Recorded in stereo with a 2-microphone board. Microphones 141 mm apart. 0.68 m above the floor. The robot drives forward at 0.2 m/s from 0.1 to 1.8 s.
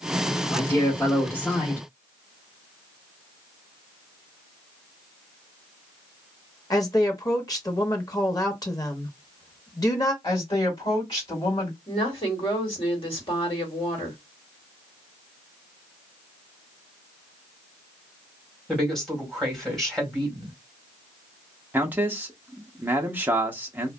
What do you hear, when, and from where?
0.5 s a man speaking: 15° left (ahead or behind), 1.5 m
6.7 s a woman speaking: 25° left (ahead or behind), 0.7 m
10.2 s a woman speaking: 35° left (ahead or behind), 1.8 m
11.9 s a woman speaking: 40° left (ahead or behind), 1.8 m
18.7 s a woman speaking: centre (ahead or behind), 1.7 m
21.7 s a man speaking: 15° right (ahead or behind), 0.6 m